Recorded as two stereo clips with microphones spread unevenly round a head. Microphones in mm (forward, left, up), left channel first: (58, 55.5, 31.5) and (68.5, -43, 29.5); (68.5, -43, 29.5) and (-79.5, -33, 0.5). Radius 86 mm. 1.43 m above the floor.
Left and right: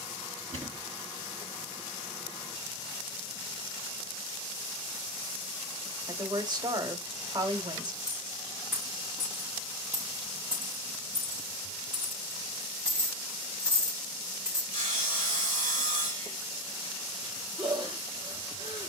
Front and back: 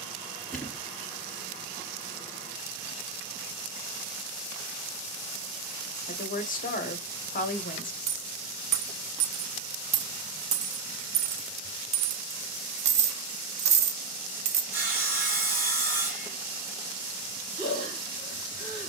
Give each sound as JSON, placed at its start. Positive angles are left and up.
{"t": 0.5, "sound": "a thud", "azimuth_deg": -85, "distance_m": 2.5}
{"t": 6.1, "sound": "a woman speaking", "azimuth_deg": -35, "distance_m": 1.2}
{"t": 8.1, "sound": "a dropped coin", "azimuth_deg": -155, "distance_m": 0.8}
{"t": 14.7, "sound": "sawing", "azimuth_deg": -105, "distance_m": 2.5}
{"t": 17.6, "sound": "breathing", "azimuth_deg": -155, "distance_m": 1.5}